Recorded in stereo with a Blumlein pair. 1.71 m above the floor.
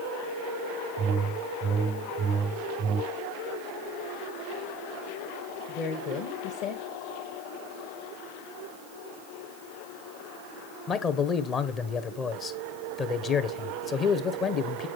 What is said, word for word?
Very good, he said. Michael believed longer than the other boys, though they jeered at him, so he was with Wendy when people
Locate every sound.
1.0 s a whoosh: 25° right, 0.6 m
5.7 s a woman speaking: 35° left, 1.2 m
10.9 s a man speaking: 25° left, 0.9 m